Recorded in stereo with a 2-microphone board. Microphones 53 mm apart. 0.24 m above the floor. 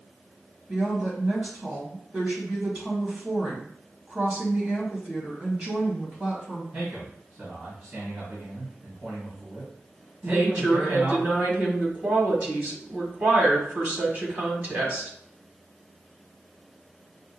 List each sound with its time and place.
0.7 s a woman speaking: 30° right (ahead or behind), 1.7 m
6.7 s a man speaking: 45° right (ahead or behind), 2.5 m
10.2 s a woman speaking: 35° right (ahead or behind), 1.2 m